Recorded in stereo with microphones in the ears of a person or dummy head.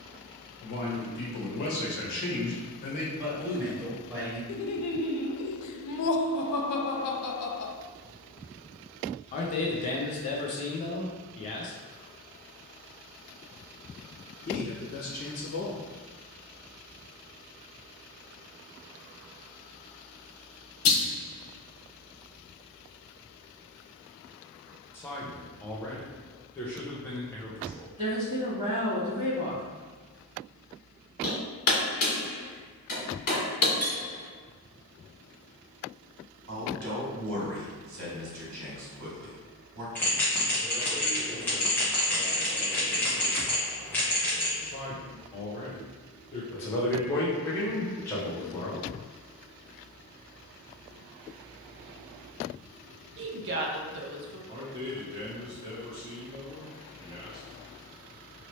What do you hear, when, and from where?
0.6 s a man speaking: 50° left (ahead or behind), 1.0 m
3.1 s a man speaking: 20° right (ahead or behind), 1.8 m
4.5 s laughter: 80° left, 0.6 m
9.3 s a man speaking: 30° left (ahead or behind), 0.5 m
14.4 s a man speaking: 50° left (ahead or behind), 1.1 m
20.9 s a clunk: 70° left (ahead or behind), 1.5 m
24.9 s a man speaking: 10° left (ahead or behind), 0.5 m
28.0 s a woman speaking: 25° right (ahead or behind), 1.4 m
31.2 s hammering: 45° left (ahead or behind), 1.8 m
33.8 s cutlery clinking: 10° right (ahead or behind), 1.7 m
36.5 s a man speaking: 85° right, 1.7 m
40.0 s a bell: 5° left (ahead or behind), 0.6 m
44.6 s a man speaking: 35° left (ahead or behind), 0.6 m
46.5 s a man speaking: 15° left (ahead or behind), 0.7 m
53.2 s a woman speaking: 60° right (ahead or behind), 0.8 m
54.5 s a man speaking: 25° right (ahead or behind), 0.8 m